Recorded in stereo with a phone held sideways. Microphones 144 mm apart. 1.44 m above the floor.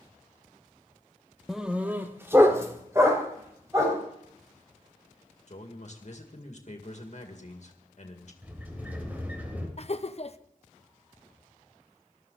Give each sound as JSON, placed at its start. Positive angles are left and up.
{"t": 1.5, "sound": "a dog barking", "side_deg": 0, "distance_m": 0.9}
{"t": 5.5, "sound": "a man speaking", "side_deg": 55, "distance_m": 2.0}
{"t": 8.4, "sound": "a sliding door", "side_deg": -10, "distance_m": 3.0}
{"t": 9.8, "sound": "laughter", "side_deg": 45, "distance_m": 0.9}